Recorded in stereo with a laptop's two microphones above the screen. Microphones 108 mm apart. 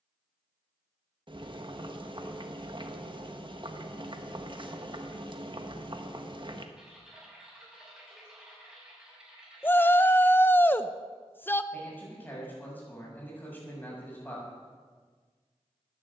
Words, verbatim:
Woo! So They entered the carriage once more, and the coachman mounted his box.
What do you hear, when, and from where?
1.3 s boiling: 50° right (ahead or behind), 1.3 m
6.8 s typing on a keyboard: 5° right (ahead or behind), 6.5 m
9.6 s a shout: 20° left (ahead or behind), 0.6 m
11.7 s a man speaking: 15° left (ahead or behind), 7 m